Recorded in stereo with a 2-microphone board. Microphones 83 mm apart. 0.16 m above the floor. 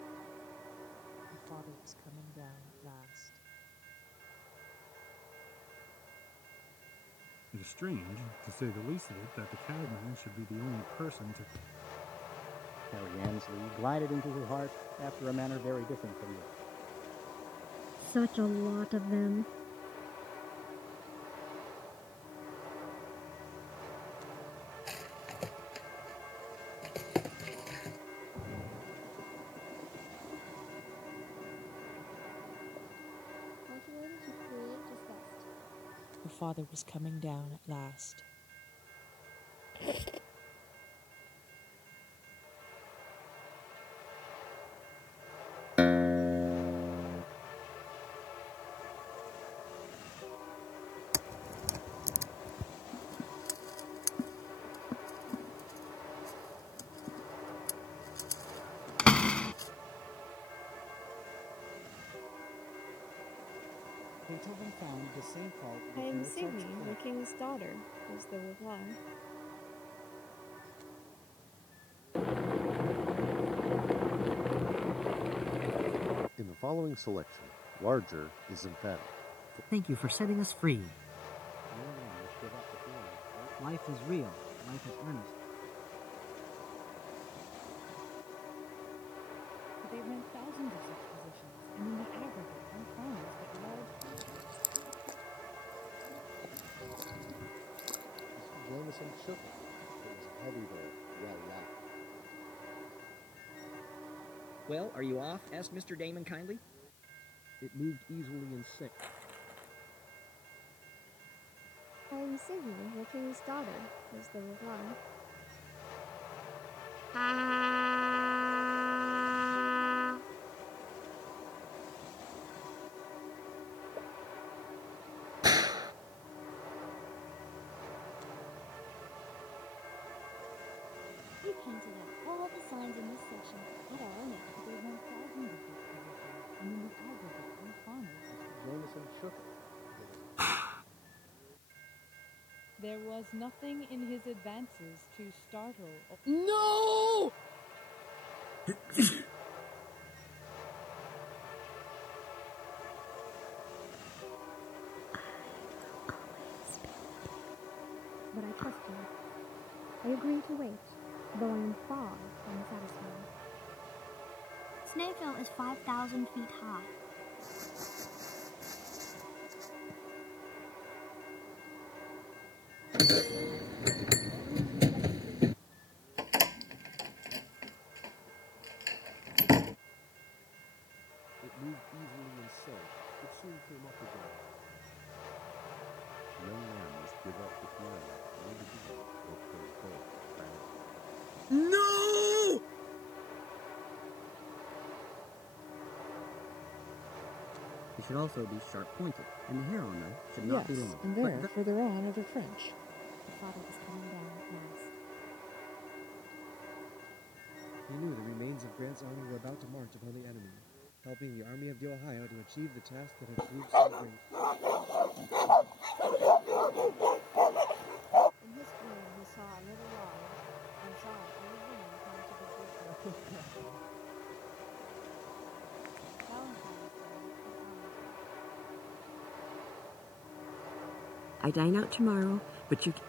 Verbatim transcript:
I thought it was coming down at last. It is strange, to say the least of it, that the cabman should be the only person to... Harry Annesley glided into her heart after a manner very different from yours. Such a lot of them. Her father was coming down at last. Found the same fault. I am Signy, the king's daughter, was the reply. In the following selection, larger is emphatic. Thank you for setting us free. Life is real. Life is earnest. But they run thousands of such positions, and in the aggregate, our farmers get large. Jameson shook it. It was heavy though, well locked. Well, are you off? Asked Mister Damon kindly. It moved easily and sick. I am Signy, the king's daughter, was the reply. We pointed out all the signs in this section that are only they run thousands of these positions, and in the aggregate, we farmers. Jameson shook it. There was nothing in his advances to startle. No! But I trust you. I agree to wait, though I am far from satisfied. Snayville is five thousand feet high. It moved easily and said, it soon came up again. The young man must give up the piano, and the beat, or play both. No! It should also be sharp-pointed, and the hair on them should not yes, be long. And there, but further on, are the French. The father was coming down at last. He knew the remains of Grant's army were about to march upon the enemy, helping the Army of the Ohio to achieve the task that had proved so great. In his dream, he saw a little lodge, and saw an old woman come to the bridge. I dine out tomorrow, but you...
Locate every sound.
1.3 s a woman speaking: 50° right (ahead or behind)
7.5 s a man speaking: 30° right (ahead or behind)
11.6 s a thud: 65° right (ahead or behind)
12.9 s a man speaking: 10° left (ahead or behind)
18.0 s a woman speaking: 20° right (ahead or behind)
24.9 s a rattle: centre (ahead or behind)
28.4 s a splash: 55° right (ahead or behind)
33.7 s a woman speaking: 60° right (ahead or behind)
36.2 s a woman speaking: 5° left (ahead or behind)
39.8 s a squeak: 65° left (ahead or behind)
45.8 s a guitar: 15° right (ahead or behind)
51.1 s a camera shutter: 35° right (ahead or behind)
52.9 s scissors: 45° left (ahead or behind)
59.0 s a door slam: 15° left (ahead or behind)
64.3 s a man speaking: 50° right (ahead or behind)
66.0 s a woman speaking: 25° left (ahead or behind)
72.2 s boiling: centre (ahead or behind)
76.4 s a man speaking: 35° right (ahead or behind)
79.7 s a man speaking: 25° right (ahead or behind)
81.7 s a man speaking: 10° right (ahead or behind)
83.6 s a man speaking: 15° left (ahead or behind)
89.8 s a woman speaking: 20° right (ahead or behind)
94.0 s crushing: 75° right (ahead or behind)
98.4 s a man speaking: 65° right (ahead or behind)
104.7 s a man speaking: 15° right (ahead or behind)
107.6 s a man speaking: 15° left (ahead or behind)
109.0 s crumpling: 25° right (ahead or behind)
112.1 s a woman speaking: 35° right (ahead or behind)
117.1 s a trumpet: 5° right (ahead or behind)
124.0 s a pop: 75° right (ahead or behind)
125.4 s a gunshot: 55° right (ahead or behind)
131.4 s a woman speaking: 70° right (ahead or behind)
134.6 s a woman speaking: 25° right (ahead or behind)
138.3 s a man speaking: 55° right (ahead or behind)
140.4 s a gunshot: 25° right (ahead or behind)
142.8 s a woman speaking: 10° left (ahead or behind)
146.3 s a shout: 75° right (ahead or behind)
148.7 s a sneeze: 25° left (ahead or behind)
155.1 s whispering: 25° left (ahead or behind)
158.3 s a woman speaking: 35° right (ahead or behind)
164.9 s a woman speaking: 20° left (ahead or behind)
167.4 s crumpling: 45° right (ahead or behind)
172.9 s a bell: 55° right (ahead or behind)
176.2 s a door slam: 45° right (ahead or behind)
181.4 s a man speaking: 30° left (ahead or behind)
186.4 s a man speaking: 40° right (ahead or behind)
191.5 s a shout: 40° right (ahead or behind)
198.0 s a man speaking: 40° right (ahead or behind)
200.5 s a woman speaking: 65° right (ahead or behind)
203.3 s a woman speaking: 85° right
207.9 s a man speaking: 60° right (ahead or behind)
213.4 s a dog barking: 60° left (ahead or behind)
218.4 s a woman speaking: 45° right (ahead or behind)
222.8 s a crack: 35° right (ahead or behind)
226.3 s a woman speaking: 80° right
231.4 s a woman speaking: 25° right (ahead or behind)